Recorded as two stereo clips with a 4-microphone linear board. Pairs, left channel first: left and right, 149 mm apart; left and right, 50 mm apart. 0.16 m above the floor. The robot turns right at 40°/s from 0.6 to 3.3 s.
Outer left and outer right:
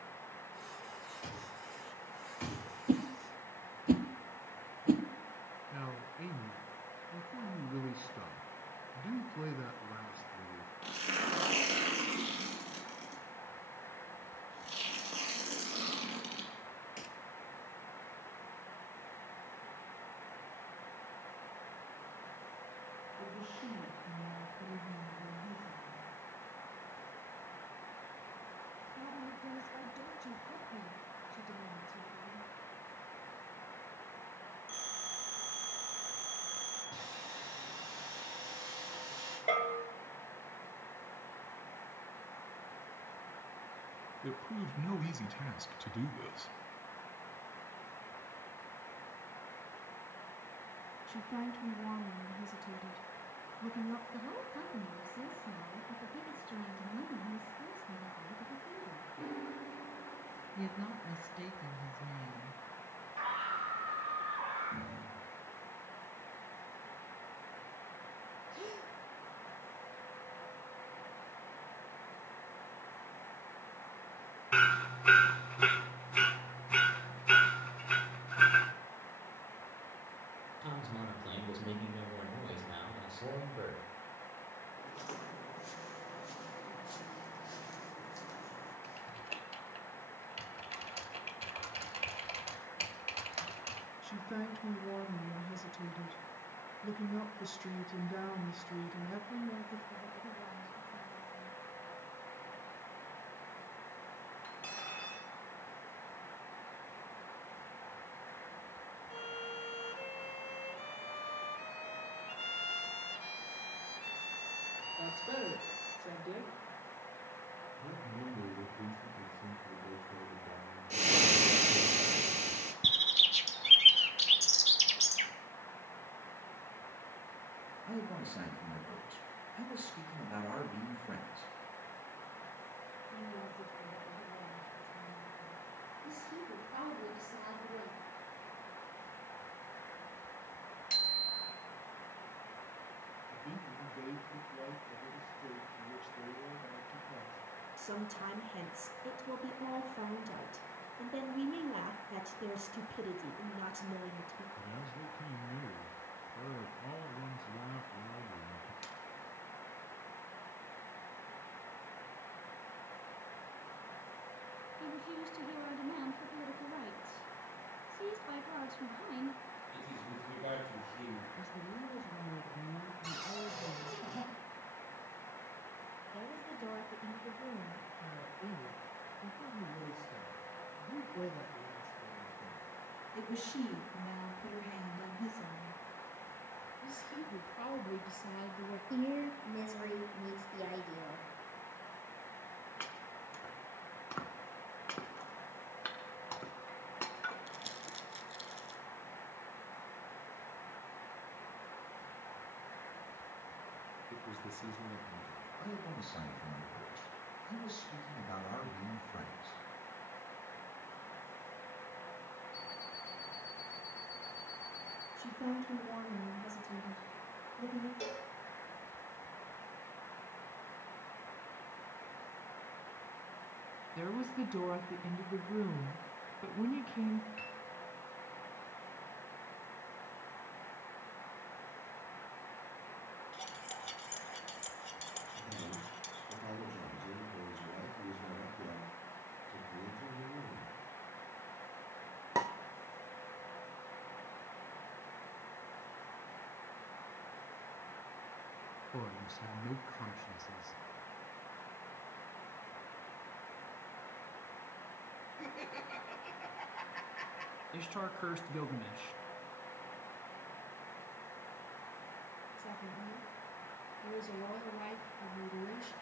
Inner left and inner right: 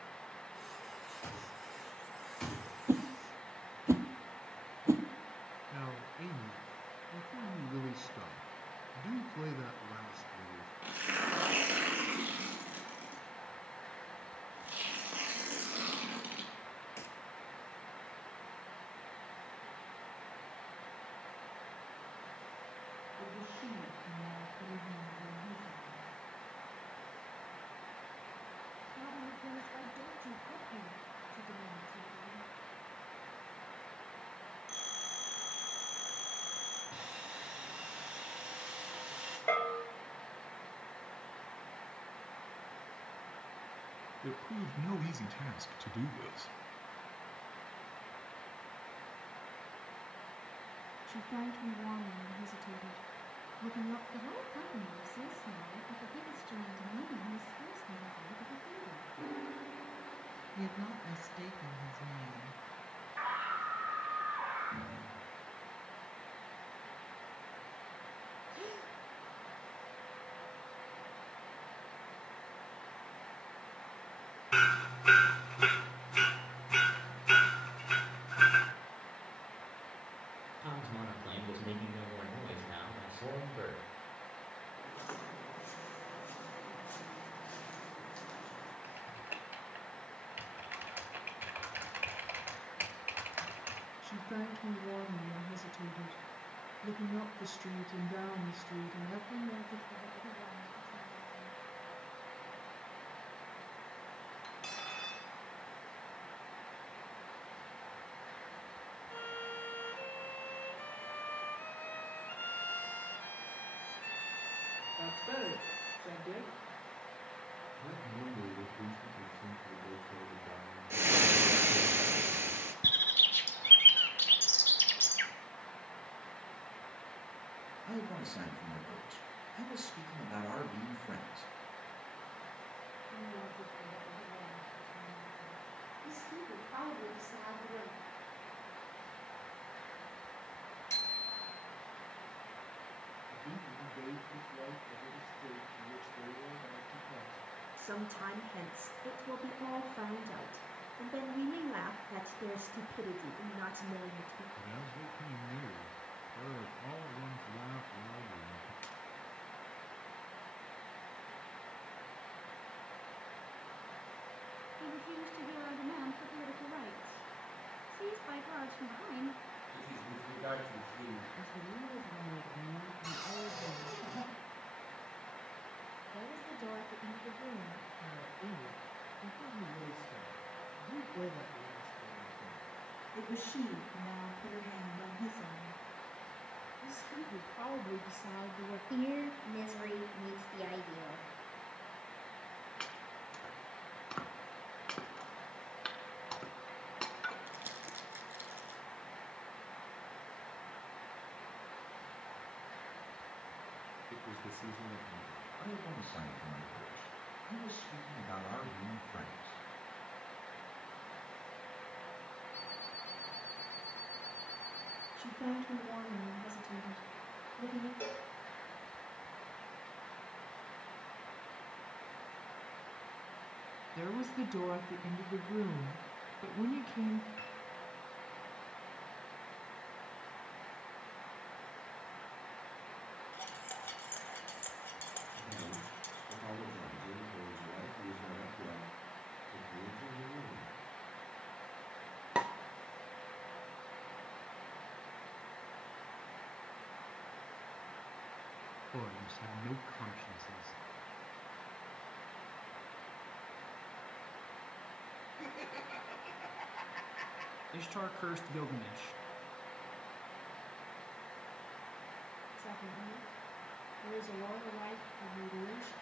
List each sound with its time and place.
1.2 s an alarm clock: 60° left (ahead or behind), 9 m; by 3.9 s 25° right (ahead or behind), 9 m
2.9 s a whoosh: 60° right (ahead or behind), 0.9 m; by 5.0 s 75° right (ahead or behind), 0.9 m
5.7 s a man speaking: 10° right (ahead or behind), 1.3 m
10.8 s tearing paper: 45° right (ahead or behind), 3.5 m
17.0 s a gunshot: 60° left (ahead or behind), 0.9 m
23.2 s a woman speaking: 60° right (ahead or behind), 4 m
29.0 s a woman speaking: 50° right (ahead or behind), 3 m
34.7 s a phone ringing: 10° right (ahead or behind), 6 m
36.9 s sawing: 25° right (ahead or behind), 4 m
39.5 s a bell: 55° left (ahead or behind), 2.5 m
44.2 s a man speaking: 5° right (ahead or behind), 1.1 m
51.1 s a woman speaking: 5° right (ahead or behind), 1.0 m
54.1 s a woman speaking: 10° right (ahead or behind), 2.5 m
59.2 s a piano: 5° right (ahead or behind), 4.5 m
60.5 s a woman speaking: 10° right (ahead or behind), 1.5 m
63.2 s a scream: 45° right (ahead or behind), 4.5 m
68.5 s a gasp: 35° right (ahead or behind), 2.5 m
74.5 s hammering: 10° left (ahead or behind), 0.8 m
80.6 s a man speaking: 35° right (ahead or behind), 5.5 m
84.8 s footsteps: 55° left (ahead or behind), 7 m; by 88.7 s 15° left (ahead or behind), 5 m
88.8 s typing on a keyboard: 45° right (ahead or behind), 1.1 m
94.0 s a woman speaking: 5° right (ahead or behind), 1.8 m
99.3 s a woman speaking: 10° left (ahead or behind), 3 m
104.4 s cutlery clinking: 15° left (ahead or behind), 3 m
109.1 s a violin: 45° left (ahead or behind), 1.0 m
115.0 s a woman speaking: 35° right (ahead or behind), 5.5 m
117.8 s a man speaking: 65° right (ahead or behind), 5 m
120.9 s frying: 55° right (ahead or behind), 1.3 m
122.8 s a bird: 50° left (ahead or behind), 0.9 m
127.8 s a man speaking: 10° right (ahead or behind), 3 m
133.1 s a woman speaking: 45° left (ahead or behind), 4.5 m
136.0 s a woman speaking: 80° right, 6.5 m
140.9 s a bicycle bell: 70° left (ahead or behind), 3 m
143.3 s a man speaking: 5° right (ahead or behind), 3.5 m
147.8 s a woman speaking: 45° right (ahead or behind), 1.7 m
154.6 s a man speaking: 35° left (ahead or behind), 1.1 m
158.8 s a ringtone: 40° left (ahead or behind), 2.5 m
164.8 s a woman speaking: 35° right (ahead or behind), 1.4 m
169.7 s a man speaking: 70° right (ahead or behind), 10 m
171.4 s a woman speaking: 50° left (ahead or behind), 2 m
173.0 s a cupboard door: centre (ahead or behind), 5 m
176.1 s a woman speaking: 10° left (ahead or behind), 3.5 m
178.0 s a man speaking: 15° left (ahead or behind), 6 m
183.1 s a woman speaking: 55° left (ahead or behind), 3.5 m
186.8 s a woman speaking: 70° left (ahead or behind), 3 m
188.9 s a woman speaking: 20° right (ahead or behind), 3.5 m
192.8 s chopping: 15° left (ahead or behind), 1.7 m
197.5 s crumpling: 45° right (ahead or behind), 1.3 m
204.1 s a man speaking: 40° right (ahead or behind), 2 m
205.6 s a man speaking: 35° left (ahead or behind), 6.5 m
212.5 s an alarm clock: 55° left (ahead or behind), 6.5 m
215.2 s a woman speaking: 20° right (ahead or behind), 4.5 m
218.0 s a cowbell: 50° left (ahead or behind), 5 m
223.9 s a woman speaking: 10° right (ahead or behind), 1.2 m
227.4 s a piano: 85° left, 2.5 m
233.3 s cutlery clinking: 50° left (ahead or behind), 1.4 m
235.4 s a man speaking: 50° right (ahead or behind), 6 m
242.3 s a pop: 25° right (ahead or behind), 1.0 m
248.9 s a woman speaking: 25° left (ahead or behind), 1.2 m
255.4 s laughter: 5° left (ahead or behind), 3 m
257.7 s a man speaking: 10° right (ahead or behind), 1.2 m
262.6 s a woman speaking: 65° left (ahead or behind), 3 m